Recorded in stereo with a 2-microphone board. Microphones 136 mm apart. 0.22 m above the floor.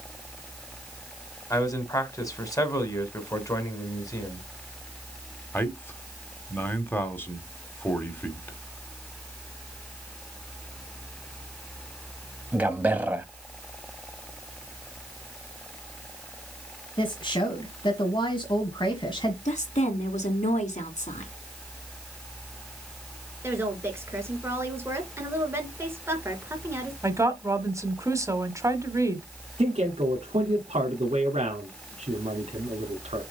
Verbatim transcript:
I was in practice for several years before joining the museum. Height, nine thousand forty feet. Gamberra. This showed that the wise old crayfish had... Just then there was a noise outside. There was old Bix cursing for all he was worth, and a little red-faced buffer puffing out his... I got Robinson Crusoe and tried to read. Didn't get go a twentieth part of the way around, she reminded him a little tart.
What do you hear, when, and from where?
1.5 s a man speaking: 25° left (ahead or behind), 1.8 m
5.5 s a man speaking: 15° left (ahead or behind), 1.4 m
12.5 s a man speaking: 10° right (ahead or behind), 1.3 m
17.0 s a woman speaking: 35° left (ahead or behind), 1.9 m
19.4 s a woman speaking: 60° left (ahead or behind), 2.5 m
23.4 s a woman speaking: 20° right (ahead or behind), 3 m
27.0 s a woman speaking: 20° right (ahead or behind), 1.1 m
29.6 s a man speaking: 50° right (ahead or behind), 2.5 m